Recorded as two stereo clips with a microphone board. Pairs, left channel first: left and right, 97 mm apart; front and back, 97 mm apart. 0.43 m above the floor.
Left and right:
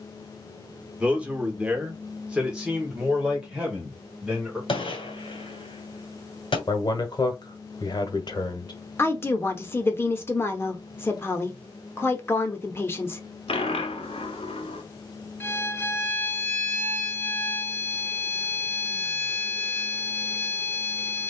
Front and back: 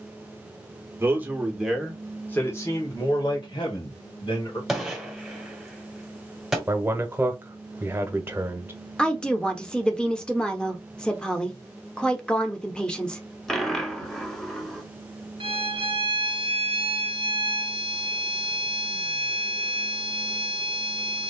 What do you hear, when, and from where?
1.0 s a man speaking: 150° right, 1.5 m; by 4.6 s 5° right, 2.5 m
4.7 s a gunshot: 95° left, 1.6 m
6.7 s a man speaking: 115° left, 1.2 m
9.0 s a woman speaking: 70° left, 1.0 m
13.5 s a dropped coin: 85° left, 1.0 m
15.4 s a violin: 155° left, 0.8 m